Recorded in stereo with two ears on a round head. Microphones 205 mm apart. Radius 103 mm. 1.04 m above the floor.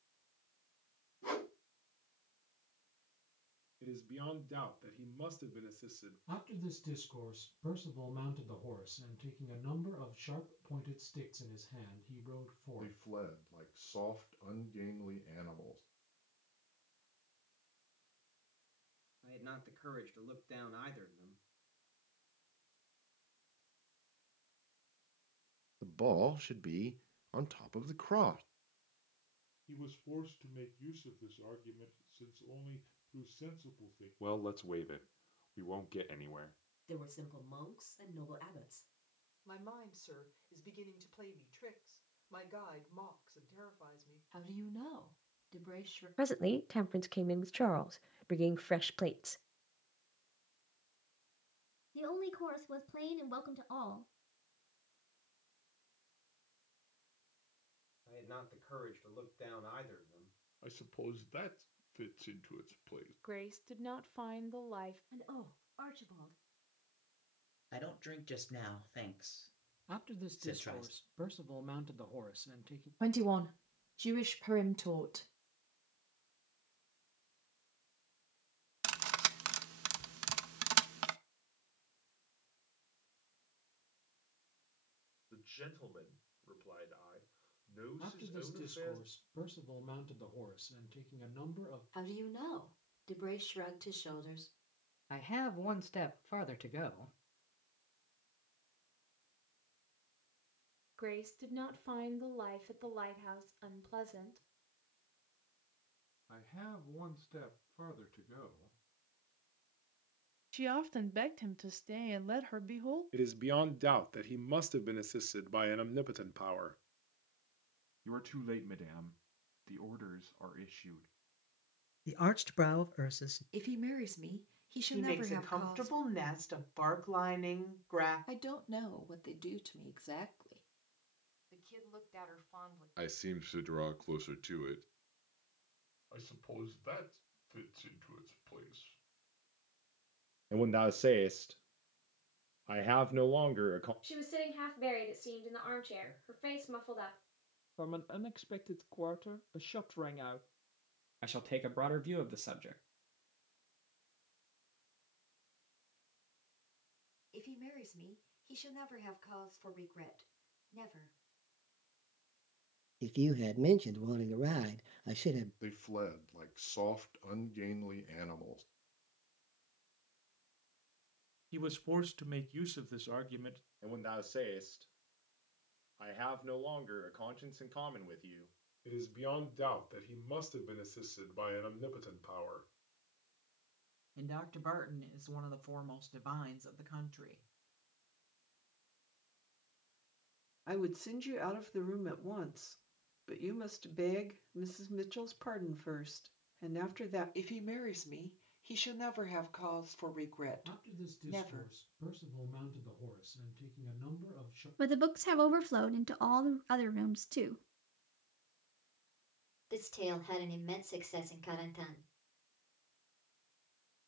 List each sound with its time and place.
1.2 s a whoosh: 35° left (ahead or behind), 8.5 m
3.8 s a man speaking: 35° right (ahead or behind), 1.7 m
6.3 s a man speaking: 35° left (ahead or behind), 4.5 m
12.8 s a man speaking: 30° left (ahead or behind), 1.6 m
19.2 s a man speaking: 50° right (ahead or behind), 1.9 m
25.8 s a man speaking: 40° right (ahead or behind), 0.6 m
29.7 s a man speaking: 50° left (ahead or behind), 2.5 m
34.2 s a man speaking: 25° left (ahead or behind), 0.9 m
36.9 s a woman speaking: 35° left (ahead or behind), 3.5 m
39.5 s a woman speaking: 20° left (ahead or behind), 4 m
44.3 s a woman speaking: centre (ahead or behind), 3 m
46.2 s a woman speaking: centre (ahead or behind), 0.7 m
52.0 s a woman speaking: 50° left (ahead or behind), 1.1 m
58.1 s a man speaking: 20° left (ahead or behind), 6 m
60.6 s a man speaking: 30° left (ahead or behind), 0.9 m
63.2 s a woman speaking: 5° right (ahead or behind), 0.9 m
65.1 s a woman speaking: 60° right (ahead or behind), 1.6 m
67.7 s a man speaking: 45° left (ahead or behind), 3 m
69.9 s a man speaking: 5° right (ahead or behind), 1.2 m
73.0 s a woman speaking: 15° right (ahead or behind), 1.2 m
78.8 s cutlery clinking: 65° right (ahead or behind), 0.6 m
85.3 s a man speaking: 5° left (ahead or behind), 3 m
88.0 s a man speaking: 25° left (ahead or behind), 1.9 m
91.9 s a woman speaking: 15° left (ahead or behind), 3.5 m
95.1 s a man speaking: 30° left (ahead or behind), 1.2 m
101.0 s a woman speaking: 45° right (ahead or behind), 2.5 m
106.3 s a man speaking: 40° left (ahead or behind), 8.5 m
110.5 s a woman speaking: 35° right (ahead or behind), 0.6 m
113.1 s a man speaking: 40° right (ahead or behind), 0.6 m
118.0 s a man speaking: 70° right (ahead or behind), 0.9 m
122.1 s a man speaking: 45° left (ahead or behind), 0.6 m
123.5 s a woman speaking: 50° right (ahead or behind), 1.5 m
124.9 s a woman speaking: 5° left (ahead or behind), 3 m
128.3 s a woman speaking: 20° left (ahead or behind), 1.7 m
131.5 s a woman speaking: 5° left (ahead or behind), 4 m
133.0 s a man speaking: 45° right (ahead or behind), 0.9 m
136.1 s a man speaking: 20° left (ahead or behind), 5 m
140.5 s a man speaking: 30° right (ahead or behind), 0.6 m
144.0 s a woman speaking: 25° left (ahead or behind), 3.5 m
147.8 s a woman speaking: 20° left (ahead or behind), 0.6 m
151.2 s a man speaking: 30° right (ahead or behind), 0.8 m
157.3 s a woman speaking: 35° left (ahead or behind), 4 m
163.0 s a man speaking: 25° right (ahead or behind), 0.7 m
165.6 s a man speaking: 35° left (ahead or behind), 1.1 m
171.5 s a man speaking: 60° right (ahead or behind), 1.2 m
173.8 s a man speaking: 20° right (ahead or behind), 1.9 m
178.8 s a man speaking: 25° left (ahead or behind), 3.5 m
184.2 s a woman speaking: 75° right (ahead or behind), 1.6 m
190.7 s a woman speaking: centre (ahead or behind), 2 m
197.3 s a woman speaking: 30° left (ahead or behind), 2.0 m
200.6 s a man speaking: 15° left (ahead or behind), 6.5 m
204.8 s a woman speaking: 50° right (ahead or behind), 0.6 m
209.7 s a woman speaking: 15° left (ahead or behind), 4.5 m